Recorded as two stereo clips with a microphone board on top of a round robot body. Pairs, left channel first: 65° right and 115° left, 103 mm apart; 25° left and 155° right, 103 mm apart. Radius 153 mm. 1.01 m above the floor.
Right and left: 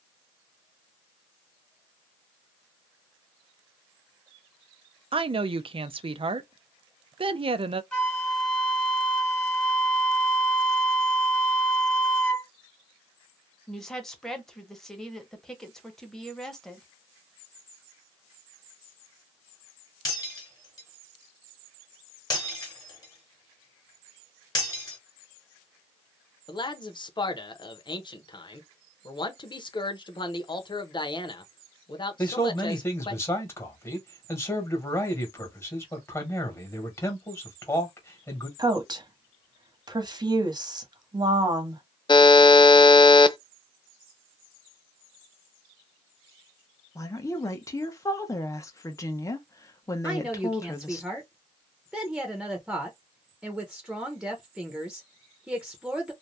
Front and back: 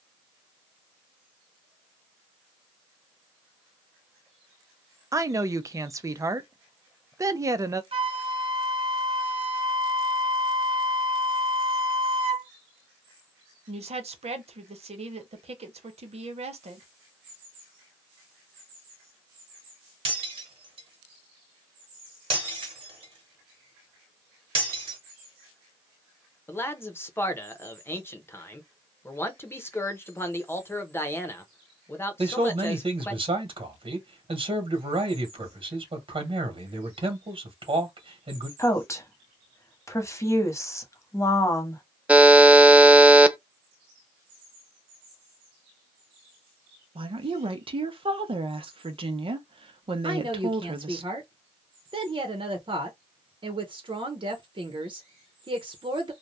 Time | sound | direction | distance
5.1 | a woman speaking | 145° left | 0.5 m
7.9 | a flute | 145° right | 1.4 m
13.7 | a woman speaking | 150° right | 1.1 m
20.1 | breaking glass | 125° right | 1.4 m
26.5 | a man speaking | 40° right | 0.9 m
32.2 | a man speaking | 130° right | 1.5 m
38.6 | a woman speaking | 80° left | 1.2 m
42.1 | a buzzer | 80° right | 0.6 m
47.0 | a woman speaking | 125° right | 0.8 m
50.0 | a woman speaking | 165° right | 1.0 m